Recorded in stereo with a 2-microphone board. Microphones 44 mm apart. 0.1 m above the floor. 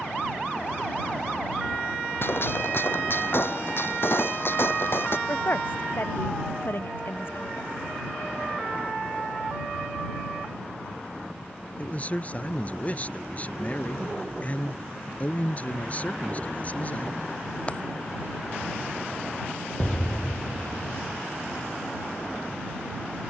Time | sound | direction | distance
2.2 | a gunshot | 55° left (ahead or behind) | ?
5.3 | a woman speaking | 50° left (ahead or behind) | ?
11.8 | a man speaking | 35° left (ahead or behind) | ?
17.7 | a dropped coin | 30° left (ahead or behind) | ?
19.8 | an explosion | 40° left (ahead or behind) | ?